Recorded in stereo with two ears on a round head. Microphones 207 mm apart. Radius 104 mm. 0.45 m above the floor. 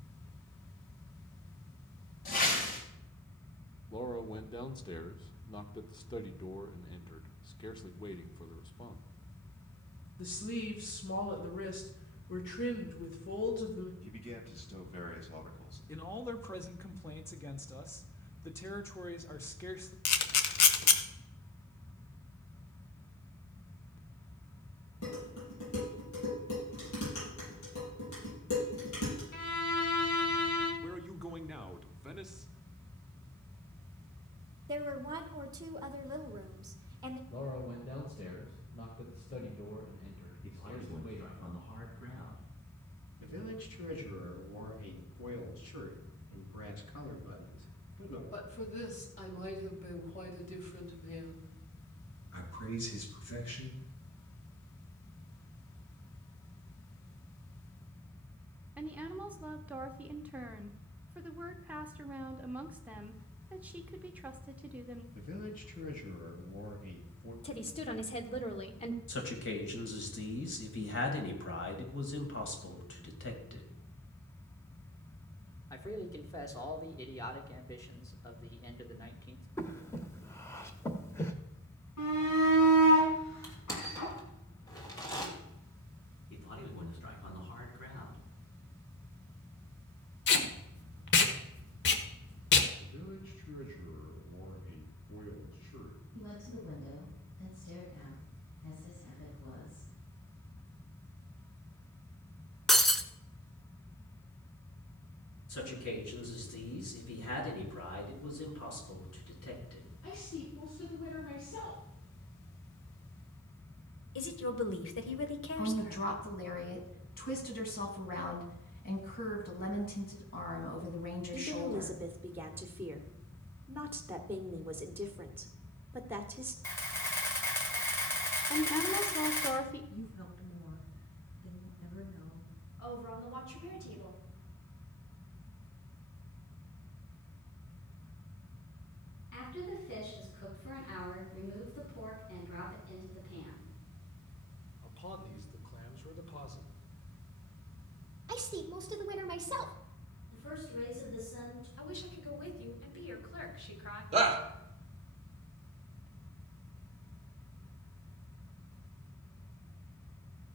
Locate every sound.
2.2 s a whoosh: 40° left (ahead or behind), 2.5 m
3.9 s a man speaking: 20° left (ahead or behind), 0.8 m
10.2 s a woman speaking: 60° left (ahead or behind), 1.8 m
14.0 s a man speaking: 25° left (ahead or behind), 2.5 m
15.9 s a man speaking: 10° left (ahead or behind), 0.8 m
20.1 s a camera shutter: 75° left (ahead or behind), 1.1 m
25.0 s dishes clattering: 65° left (ahead or behind), 7.5 m
29.3 s a violin: 40° left (ahead or behind), 1.9 m
30.8 s a man speaking: centre (ahead or behind), 0.9 m
34.7 s a woman speaking: 15° right (ahead or behind), 1.3 m
37.3 s a man speaking: 30° left (ahead or behind), 1.9 m
40.4 s a man speaking: 55° left (ahead or behind), 3.5 m
43.2 s a man speaking: 75° left (ahead or behind), 3.5 m
48.3 s a woman speaking: 30° left (ahead or behind), 3 m
52.3 s a man speaking: 65° left (ahead or behind), 6.5 m
58.8 s a woman speaking: 5° right (ahead or behind), 0.9 m
65.1 s a man speaking: 35° left (ahead or behind), 2.5 m
67.4 s a woman speaking: 25° left (ahead or behind), 1.2 m
69.1 s a man speaking: 60° left (ahead or behind), 2.5 m
75.7 s a man speaking: 15° left (ahead or behind), 1.5 m
79.6 s breathing: 10° left (ahead or behind), 0.9 m
82.0 s a shout: 75° left (ahead or behind), 4.5 m
83.4 s crushing: 15° left (ahead or behind), 2.5 m
86.3 s a man speaking: 50° left (ahead or behind), 5.5 m
90.3 s tape being pulled: 50° left (ahead or behind), 1.3 m
92.8 s a man speaking: 60° left (ahead or behind), 2.5 m
96.1 s a woman speaking: 75° left (ahead or behind), 7 m
102.7 s breaking glass: centre (ahead or behind), 0.7 m
105.5 s a man speaking: 70° left (ahead or behind), 6.5 m
110.0 s a woman speaking: 65° left (ahead or behind), 5.5 m
114.2 s a woman speaking: 55° left (ahead or behind), 1.5 m
115.6 s a woman speaking: 40° left (ahead or behind), 3 m
121.3 s a woman speaking: 10° right (ahead or behind), 1.1 m
126.6 s a camera shutter: 10° left (ahead or behind), 1.8 m
128.5 s a woman speaking: 10° left (ahead or behind), 1.1 m
129.9 s a woman speaking: 75° left (ahead or behind), 4 m
132.8 s a woman speaking: 70° left (ahead or behind), 5.5 m
139.3 s a woman speaking: 45° left (ahead or behind), 4.5 m
144.8 s a man speaking: 30° left (ahead or behind), 1.9 m
148.3 s a woman speaking: 15° right (ahead or behind), 1.4 m
150.3 s a woman speaking: 55° left (ahead or behind), 7.5 m
151.8 s a woman speaking: 60° left (ahead or behind), 3 m
154.1 s a shout: 25° right (ahead or behind), 1.7 m